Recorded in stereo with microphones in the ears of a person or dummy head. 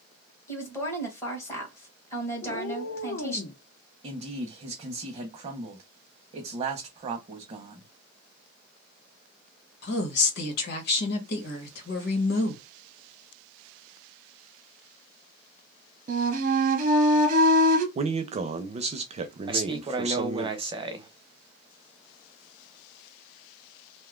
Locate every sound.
0.5 s a woman speaking: 15° left (ahead or behind), 1.7 m
2.4 s a cat meowing: 60° left (ahead or behind), 1.2 m
4.0 s a man speaking: 35° right (ahead or behind), 0.7 m
9.8 s a woman speaking: 65° left (ahead or behind), 1.3 m
16.1 s a flute: 45° right (ahead or behind), 0.9 m
17.9 s a man speaking: 35° right (ahead or behind), 0.5 m
19.5 s a man speaking: 30° right (ahead or behind), 0.6 m